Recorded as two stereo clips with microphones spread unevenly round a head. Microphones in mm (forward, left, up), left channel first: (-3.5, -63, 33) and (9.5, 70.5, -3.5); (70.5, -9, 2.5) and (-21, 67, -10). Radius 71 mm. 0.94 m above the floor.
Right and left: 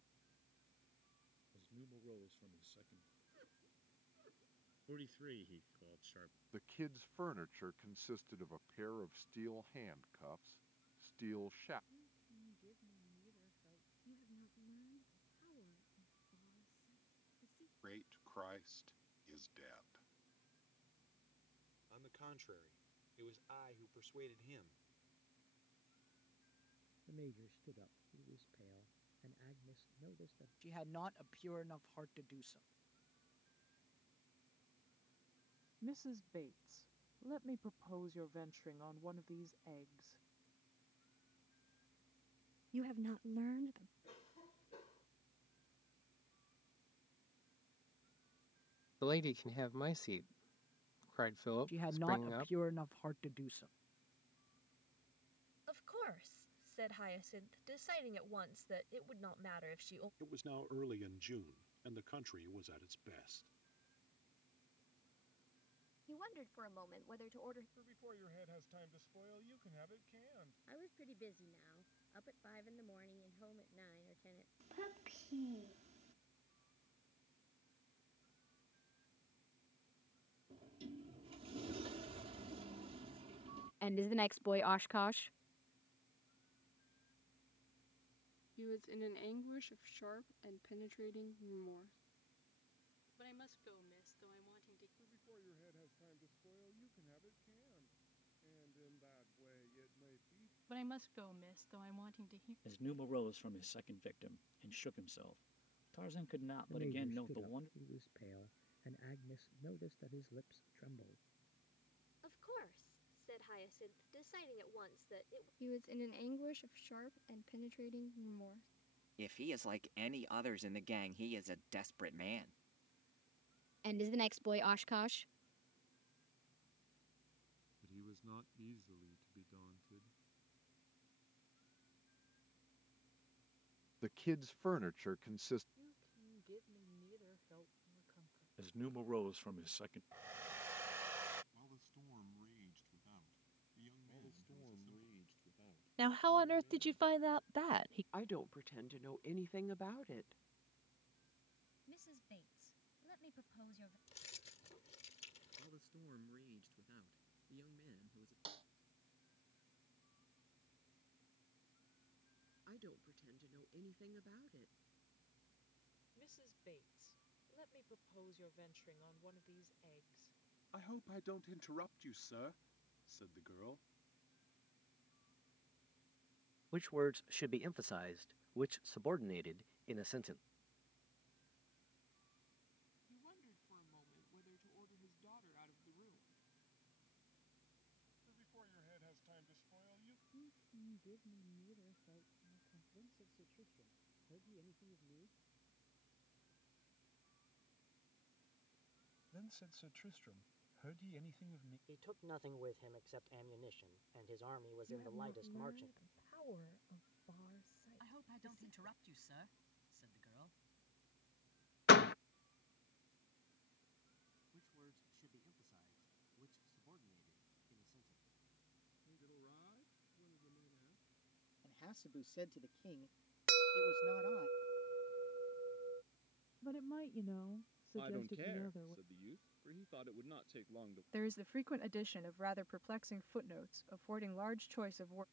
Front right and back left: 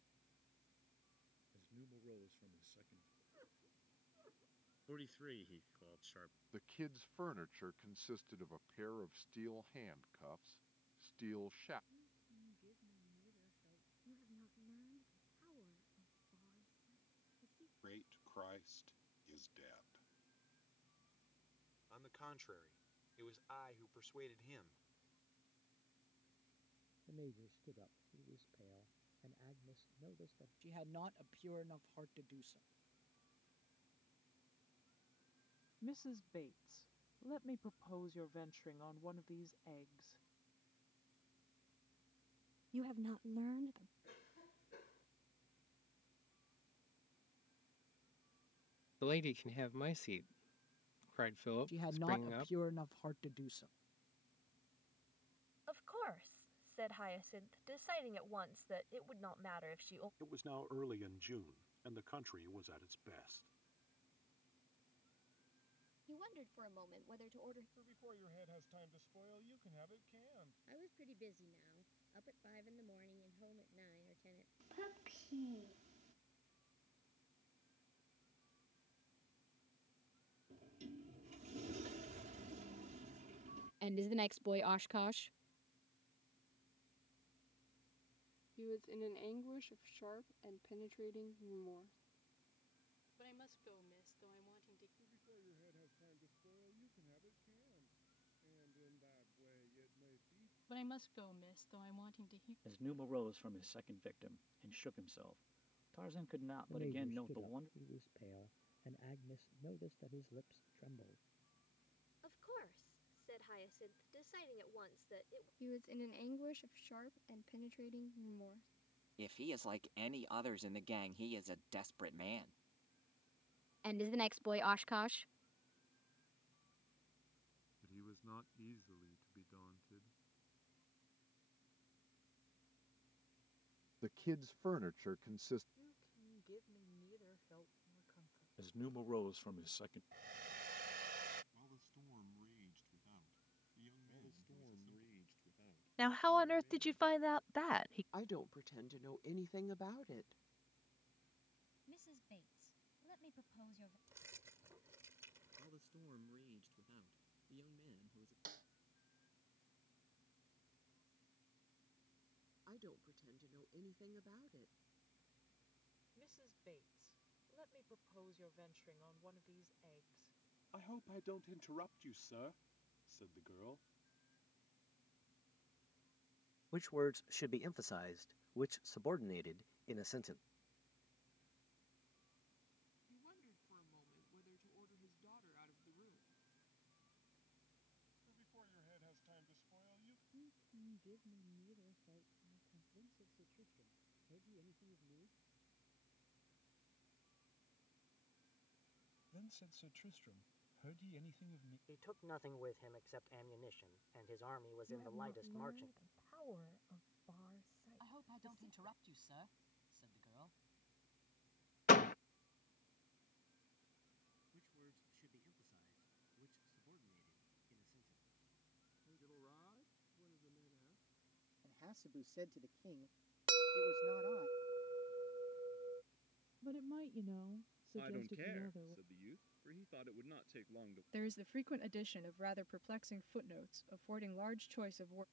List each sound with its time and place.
1.5 s a man speaking: 135° left
3.2 s a squeak: 75° left
4.9 s a man speaking: 50° left
6.5 s a man speaking: 85° left
11.9 s a woman speaking: 160° left
14.1 s a woman speaking: 135° right
17.8 s a man speaking: 5° right
21.9 s a man speaking: 45° left
27.1 s a man speaking: 85° left
30.6 s a man speaking: 170° left
35.8 s a woman speaking: 20° left
42.7 s a woman speaking: 105° left
44.0 s a cough: 50° right
49.0 s a man speaking: 25° right
51.7 s a man speaking: 5° right
55.7 s a woman speaking: 65° left
60.2 s a man speaking: 70° left
66.1 s a woman speaking: 175° right
67.8 s a man speaking: 115° left
70.7 s a woman speaking: 175° right
74.6 s a child speaking: 120° left
80.5 s a sliding door: 130° left
83.8 s a woman speaking: straight behind
88.6 s a woman speaking: 100° right
93.2 s a woman speaking: 80° right
95.0 s a man speaking: straight behind
100.7 s a woman speaking: 10° left
102.7 s a man speaking: 140° right
106.7 s a man speaking: 85° right
112.2 s a woman speaking: 70° right
115.6 s a woman speaking: 70° right
119.2 s a man speaking: 105° left
123.8 s a woman speaking: 65° left
127.8 s a man speaking: 35° left
134.0 s a man speaking: 150° left
135.8 s a woman speaking: 20° left
138.6 s a man speaking: 15° left
140.1 s a hair dryer: 160° left
141.5 s a man speaking: 125° left
144.1 s a man speaking: 50° right
146.0 s a woman speaking: 45° left
148.1 s a woman speaking: straight ahead
151.9 s a woman speaking: 80° right
154.1 s keys jangling: 145° right
155.6 s a man speaking: 110° left
158.4 s a snare drum: 135° left
162.7 s a woman speaking: 85° left
166.2 s a woman speaking: 135° right
170.7 s a man speaking: 85° right
176.7 s a man speaking: 25° left
183.1 s a woman speaking: 60° right
188.3 s a man speaking: 120° left
190.3 s a woman speaking: 160° right
192.9 s a man speaking: 175° left
199.3 s a man speaking: 15° right
201.9 s a man speaking: 30° left
204.9 s a woman speaking: 125° right
208.0 s a man speaking: 90° left
211.9 s a door slam: 80° right
214.5 s a man speaking: 145° left
219.1 s a woman speaking: 120° right
221.6 s a man speaking: 155° right
223.5 s a bell: 95° left
226.6 s a woman speaking: 175° right
228.0 s a man speaking: 140° left
231.1 s a woman speaking: 150° left